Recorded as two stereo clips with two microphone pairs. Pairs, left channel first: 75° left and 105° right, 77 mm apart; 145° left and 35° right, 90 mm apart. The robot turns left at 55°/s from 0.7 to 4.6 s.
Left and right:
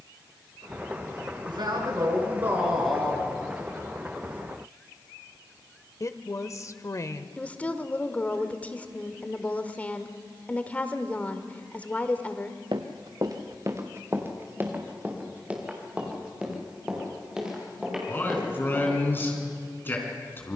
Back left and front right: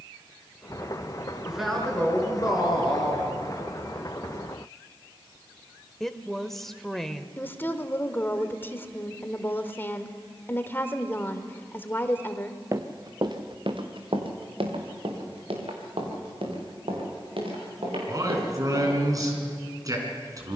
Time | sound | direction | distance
1.4 | a man speaking | 115° right | 5.5 m
6.0 | a woman speaking | 60° left | 1.1 m
7.4 | a woman speaking | 115° left | 1.3 m
12.7 | running footsteps | 90° right | 1.8 m
18.1 | a man speaking | 15° left | 4.5 m